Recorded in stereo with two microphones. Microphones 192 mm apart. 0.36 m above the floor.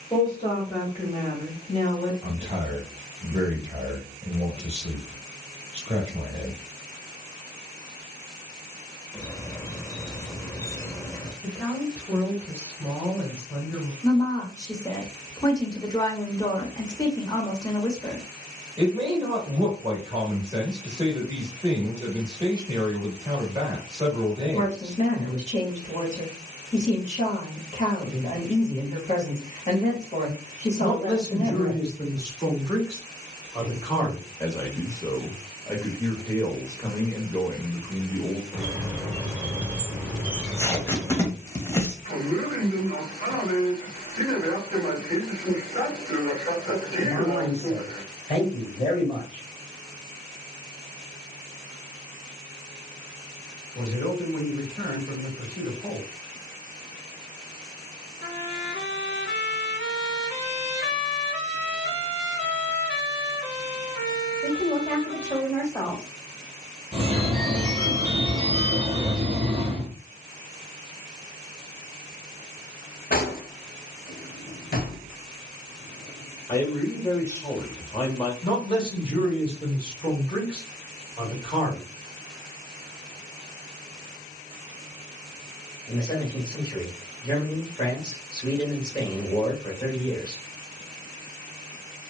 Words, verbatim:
Full stop after matter. Now let's... I'm tired, very tired, and want to sleep. Scratch my head. The cow twirled his small and slender... Mama, she said, pointing to the drawing room door and speaking almost in a whisper. It may not look like common sense to say that these things have been stationary without a bat several days. Martin's manner was changed towards her. He seemed shy, cowed, and uneasy in her presence, and thenceforth she saw not less injurious than the strong drinks of the cart. As I did so, I could hear hails coming and going between the old Thank you very much. Was it open when you returned from the pursuit of hope? We can look after the children ourselves. I am really very sorry to find my... Not less injurious than the strong drinks are the carving. In the seventeenth century, Germany, France, Sweden, and Spain warred for thirty years.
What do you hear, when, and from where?
0.1 s a woman speaking: 20° left (ahead or behind), 1.8 m; by 2.1 s 25° left (ahead or behind), 1.5 m
2.2 s a man speaking: 30° right (ahead or behind), 0.9 m
9.1 s a squeak: 15° left (ahead or behind), 0.6 m
11.4 s a woman speaking: 10° left (ahead or behind), 1.4 m
14.0 s a woman speaking: 20° left (ahead or behind), 0.8 m
18.8 s a man speaking: 20° right (ahead or behind), 0.9 m
24.5 s a woman speaking: 35° left (ahead or behind), 1.5 m
30.8 s a man speaking: 20° left (ahead or behind), 1.7 m
34.4 s a man speaking: 20° left (ahead or behind), 0.8 m
38.5 s a squeak: 10° right (ahead or behind), 1.1 m
40.3 s tape being pulled: 15° left (ahead or behind), 0.6 m
42.0 s a man speaking: 35° left (ahead or behind), 1.8 m
47.0 s a man speaking: 35° left (ahead or behind), 1.7 m
53.8 s a man speaking: 35° left (ahead or behind), 1.5 m
58.2 s a trumpet: 75° left (ahead or behind), 1.0 m
64.4 s a woman speaking: 15° left (ahead or behind), 1.4 m
66.9 s a phone ringing: 30° right (ahead or behind), 0.6 m
73.1 s cutlery clinking: 50° left (ahead or behind), 0.7 m
76.5 s a man speaking: 15° left (ahead or behind), 1.3 m
78.4 s a man speaking: 30° left (ahead or behind), 1.5 m
85.9 s a man speaking: 20° left (ahead or behind), 1.3 m